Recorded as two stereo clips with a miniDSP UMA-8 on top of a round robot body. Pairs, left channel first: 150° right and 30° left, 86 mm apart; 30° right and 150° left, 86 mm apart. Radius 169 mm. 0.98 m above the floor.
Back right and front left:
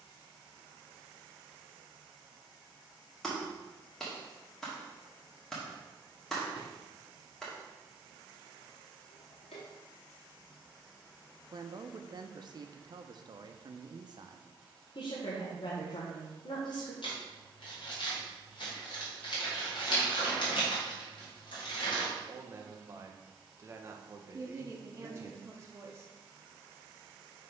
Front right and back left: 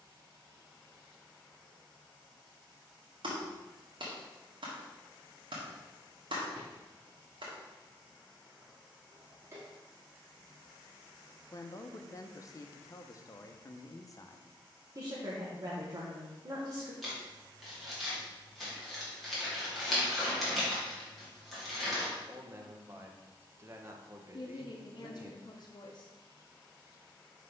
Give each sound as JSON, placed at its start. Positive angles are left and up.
{"t": 3.2, "sound": "a clap", "azimuth_deg": 125, "distance_m": 1.6}
{"t": 6.5, "sound": "a rattle", "azimuth_deg": -150, "distance_m": 0.7}
{"t": 11.5, "sound": "a man speaking", "azimuth_deg": 10, "distance_m": 0.8}
{"t": 14.9, "sound": "a woman speaking", "azimuth_deg": -165, "distance_m": 1.3}
{"t": 17.0, "sound": "crumpling", "azimuth_deg": -120, "distance_m": 2.5}
{"t": 22.2, "sound": "a man speaking", "azimuth_deg": 90, "distance_m": 1.0}
{"t": 24.3, "sound": "a woman speaking", "azimuth_deg": -25, "distance_m": 0.9}